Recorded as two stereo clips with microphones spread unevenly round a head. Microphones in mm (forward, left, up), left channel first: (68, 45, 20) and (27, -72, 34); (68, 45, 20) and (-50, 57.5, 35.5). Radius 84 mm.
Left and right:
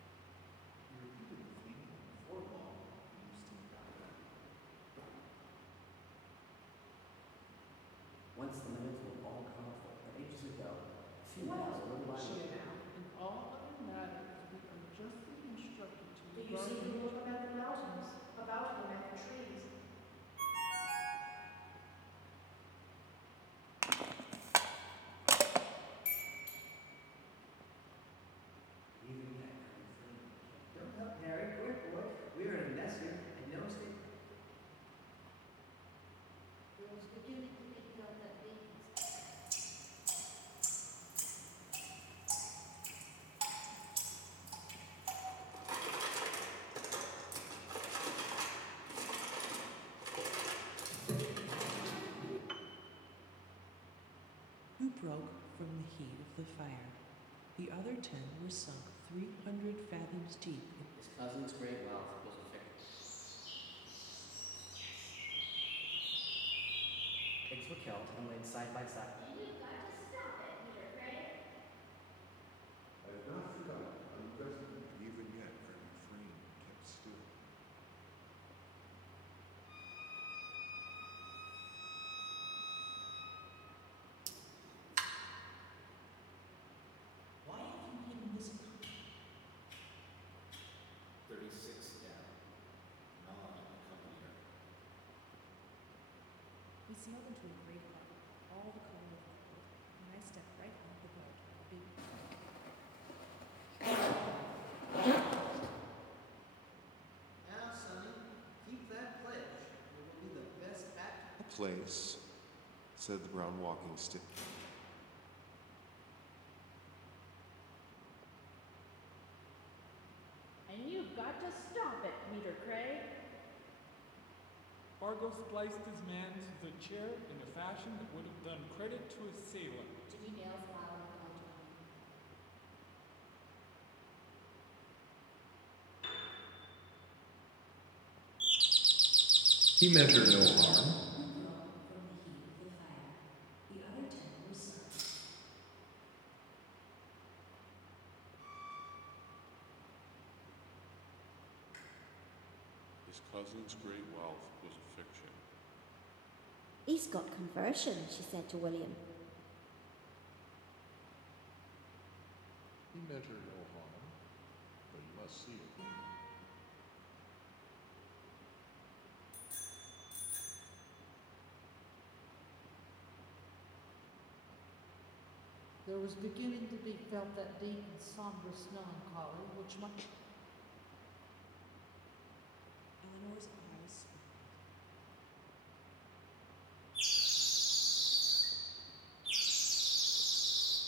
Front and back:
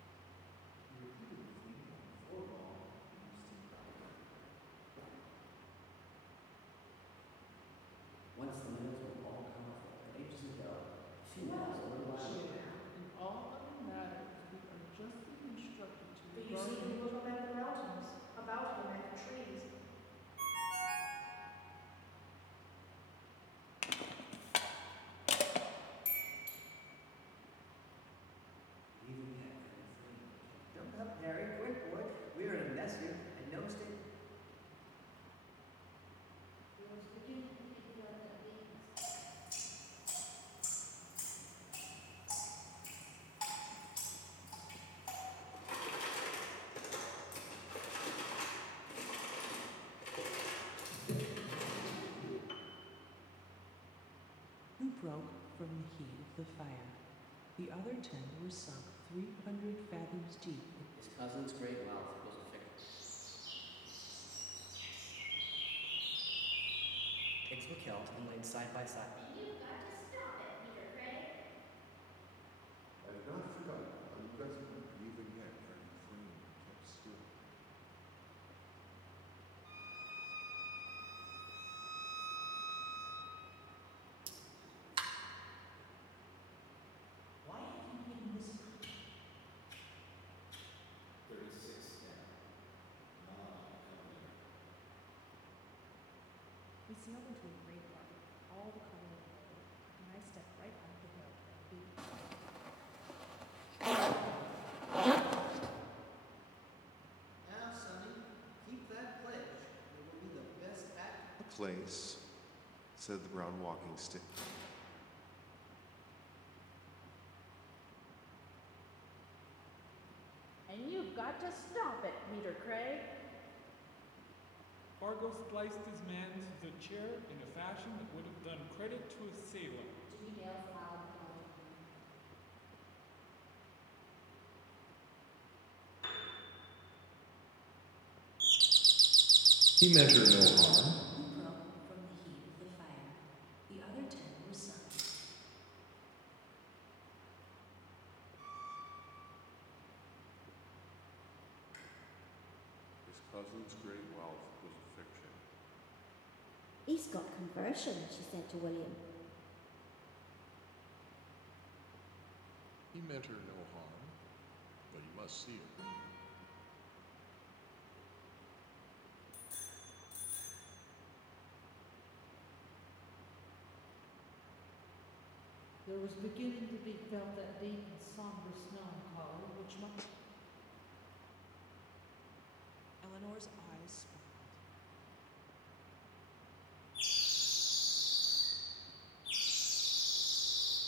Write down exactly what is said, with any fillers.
He repeatedly, before long, used to die. Once the limits were all powerful, and ages ago, females were allowed. In all other matters, we are justly instructed to. But you see him look at the mountains, about him at the trees. Even yet, jump up, Harry, quick boy. We're in a mess here, and no mistake. It was beginning to pick up that baby. Who broke from the heat of the fire? The other ten were sunk three hundred fathoms deep. His cousin's great wealth was a fiction. Pigs were killed and laid side by side. You've got to stop it, Peter Craig. I have not forgotten how Desmond, even yet, very frame, kept still. Why have you hidden this? Thirty-six down. Not accompanied her. We sailed into a great harbor, all the color of the world, and I stepped right off the boat at a big Now, Sonny, keep that pledge. It will be the best act. A place, said the brown walking stick. And you've got to stop it, Peter Craig. Fargo spliced his man to the chair in a fashion that would have done credit to a sailor. Jimmy Dale's loud. He meant her no harm. Who broke from the heat of the fire? The other ten were sons. His cousin's great wealth was a fiction. He's got conversion, she said to William. He meant her no harm, but you must see it. There was beginning to be felt that deep and somber melancholy which might... Eleanor's eyes sparkled.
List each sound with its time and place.
0.9 s a man speaking: 45° right, 3 m; by 3.6 s 15° right, 6.5 m
3.7 s a thud: 145° right, 4.5 m
8.4 s a man speaking: 5° left, 2.5 m
11.4 s a woman speaking: 15° right, 6 m
12.9 s a woman speaking: 30° left, 1.4 m
16.3 s a woman speaking: 60° left, 6 m
20.4 s a ringtone: 150° right, 1.8 m
23.8 s crushing: 40° right, 0.5 m
26.1 s a chime: 40° left, 5 m
28.9 s a man speaking: 160° left, 4 m
30.7 s a man speaking: 110° left, 3.5 m
36.8 s a man speaking: 15° right, 5 m
39.0 s dripping: 70° right, 4.5 m
45.3 s a drawer: 55° right, 1.9 m
50.9 s a toilet flushing: 30° right, 1.3 m
52.5 s a piano: 40° right, 0.8 m
54.8 s a woman speaking: 95° right, 0.7 m
61.0 s a man speaking: 150° right, 2 m
62.8 s a bird: 120° left, 6.5 m
67.5 s a man speaking: 155° left, 1.5 m
69.2 s a woman speaking: 175° right, 5 m
73.0 s a man speaking: 125° left, 6 m
74.9 s a man speaking: 125° right, 1.0 m
79.7 s a violin: 130° left, 1.0 m
84.3 s a pop: 135° right, 0.8 m
87.4 s a man speaking: 80° right, 4 m
88.8 s a whoosh: 55° left, 4.5 m
91.3 s a man speaking: 25° right, 4.5 m
96.9 s a woman speaking: 95° right, 1.3 m
102.0 s a zipper: 95° left, 1.0 m
107.4 s a man speaking: 145° right, 2 m
111.4 s a man speaking: 85° right, 0.7 m
114.3 s a gunshot: 45° left, 1.4 m
120.7 s a woman speaking: 50° left, 0.9 m
125.0 s a man speaking: 25° left, 1.2 m
130.0 s a woman speaking: 85° right, 3.5 m
136.0 s a piano: 55° left, 5 m
138.4 s a doorbell: 165° left, 0.5 m
139.8 s a man speaking: 135° right, 1.0 m
141.2 s a woman speaking: 85° left, 3 m
144.9 s scissors: 175° right, 3 m
148.4 s a squeak: 160° left, 6 m
151.7 s chewing: 35° left, 4 m
153.1 s a man speaking: 75° right, 0.8 m
156.9 s a woman speaking: 60° right, 0.5 m
162.9 s a man speaking: 135° left, 0.7 m
165.8 s a guitar: 125° left, 5 m
169.3 s a bicycle bell: 20° left, 6 m
175.9 s a man speaking: 50° right, 1.6 m
180.0 s a snare drum: 60° left, 0.7 m
183.0 s a woman speaking: 75° left, 0.9 m
186.9 s a bird: 25° right, 5.5 m